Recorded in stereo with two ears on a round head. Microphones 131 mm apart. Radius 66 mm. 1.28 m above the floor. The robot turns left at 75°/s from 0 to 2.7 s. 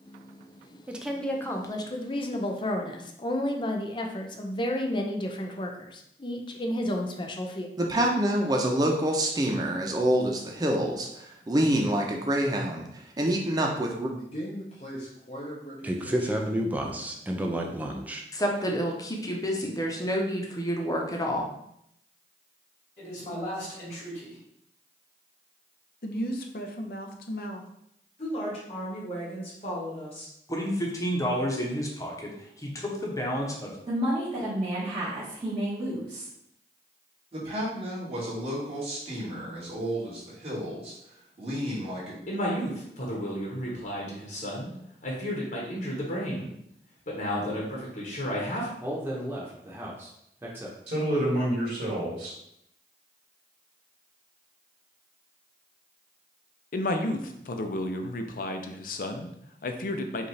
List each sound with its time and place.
0.9 s a woman speaking: 160° right, 0.5 m; by 7.7 s 60° left, 0.5 m
7.8 s a man speaking: 25° right (ahead or behind), 0.6 m
14.2 s a man speaking: 40° left (ahead or behind), 0.8 m
15.8 s a man speaking: 10° right (ahead or behind), 0.6 m
18.3 s a woman speaking: 25° left (ahead or behind), 0.8 m
23.0 s a man speaking: 40° left (ahead or behind), 2.5 m
26.0 s a woman speaking: 65° left (ahead or behind), 0.6 m
28.2 s a woman speaking: 40° left (ahead or behind), 1.8 m
30.5 s a man speaking: 20° left (ahead or behind), 0.9 m
33.9 s a woman speaking: 35° right (ahead or behind), 1.3 m
37.3 s a man speaking: 45° right (ahead or behind), 2 m
42.3 s a man speaking: 60° left (ahead or behind), 1.0 m
48.8 s a man speaking: 15° right (ahead or behind), 0.8 m
50.9 s a man speaking: 65° right (ahead or behind), 2 m
56.7 s a man speaking: 65° left (ahead or behind), 0.6 m